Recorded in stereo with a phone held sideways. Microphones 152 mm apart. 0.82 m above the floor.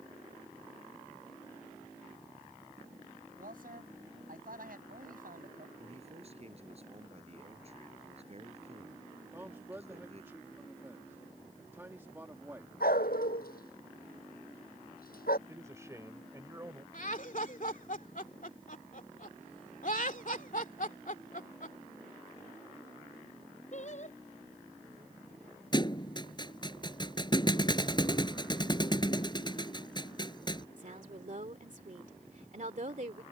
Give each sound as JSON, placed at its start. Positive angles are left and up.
{"t": 3.4, "sound": "a man speaking", "side_deg": -70}
{"t": 5.8, "sound": "a man speaking", "side_deg": -45}
{"t": 9.3, "sound": "a man speaking", "side_deg": -15}
{"t": 12.8, "sound": "a dog barking", "side_deg": 80}
{"t": 15.5, "sound": "a man speaking", "side_deg": -20}
{"t": 16.9, "sound": "laughter", "side_deg": 60}
{"t": 23.7, "sound": "singing", "side_deg": 50}
{"t": 25.7, "sound": "a thud", "side_deg": 30}
{"t": 30.8, "sound": "a woman speaking", "side_deg": -55}